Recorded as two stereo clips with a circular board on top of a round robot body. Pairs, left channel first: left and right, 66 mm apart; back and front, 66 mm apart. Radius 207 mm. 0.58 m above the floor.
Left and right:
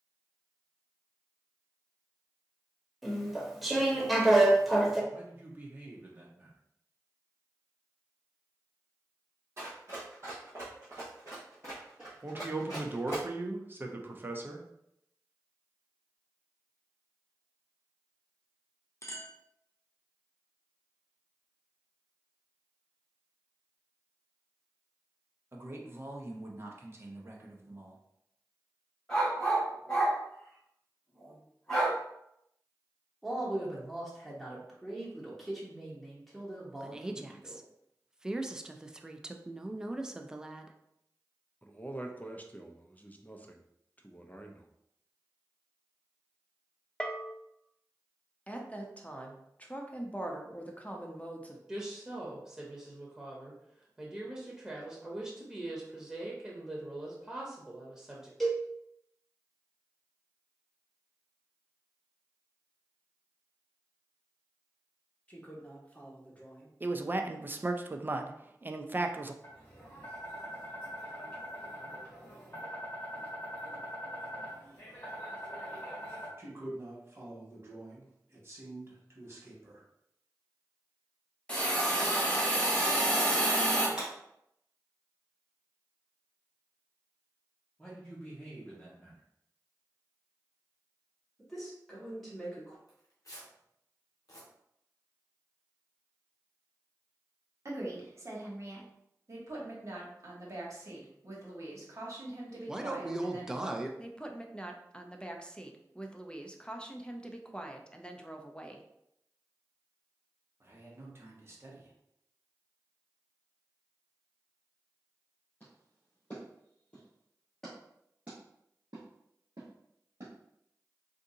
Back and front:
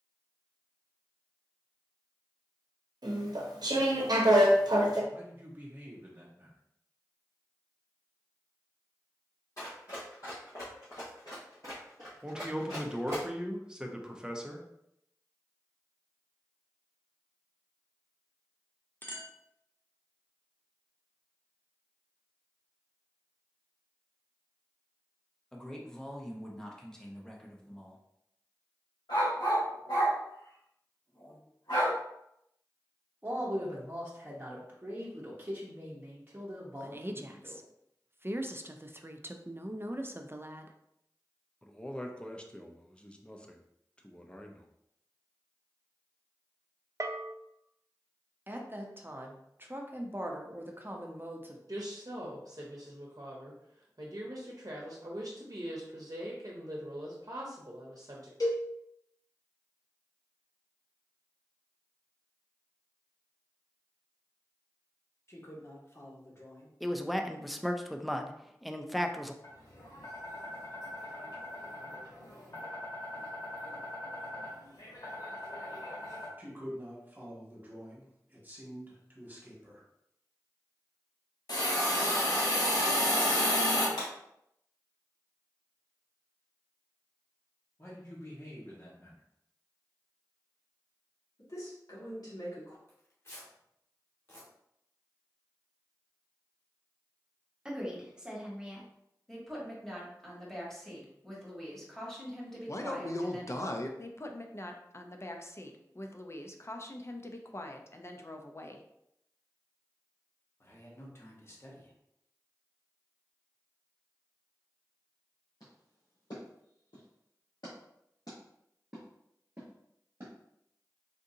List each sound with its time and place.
3.0 s chewing: straight ahead, 0.8 m
5.1 s a man speaking: 45° right, 0.9 m
9.6 s running footsteps: 140° right, 1.5 m; by 13.2 s 45° left, 0.8 m
12.2 s a man speaking: 70° right, 0.8 m
19.0 s a clink: 130° left, 0.9 m
25.5 s a man speaking: 105° right, 1.0 m
29.1 s a dog barking: 170° left, 1.7 m
33.2 s a man speaking: 5° left, 1.1 m
36.8 s a woman speaking: 15° right, 0.6 m
41.6 s a man speaking: 125° left, 0.7 m
47.0 s a bell: 20° left, 0.5 m
48.5 s a woman speaking: 35° left, 0.8 m
51.7 s a woman speaking: 10° right, 0.9 m
58.4 s a cowbell: straight behind, 1.3 m
65.3 s a man speaking: 150° left, 1.3 m
66.8 s a man speaking: 90° right, 0.6 m
69.4 s tapping: 150° left, 1.3 m
76.4 s a man speaking: 55° right, 1.6 m
81.5 s a hiss: 165° left, 1.1 m
84.0 s breaking glass: 170° right, 1.8 m
87.8 s a man speaking: 165° left, 1.3 m
91.4 s a woman speaking: 175° left, 1.8 m
92.9 s tearing paper: 130° left, 0.8 m
97.7 s a woman speaking: 75° right, 1.4 m
99.3 s a woman speaking: 95° right, 1.7 m
102.7 s a man speaking: 165° right, 0.6 m
104.0 s a woman speaking: 160° left, 0.7 m
110.6 s a man speaking: 135° right, 1.2 m
115.6 s footsteps: 160° left, 1.9 m; by 120.3 s 50° right, 1.2 m